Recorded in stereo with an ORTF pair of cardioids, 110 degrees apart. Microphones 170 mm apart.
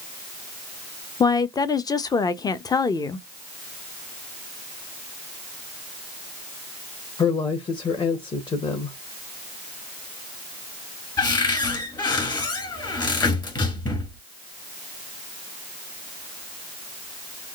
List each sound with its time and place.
1.2 s a woman speaking: 25° left, 0.6 m
7.2 s a woman speaking: 30° left, 1.0 m
11.2 s a cupboard door: 25° left, 1.8 m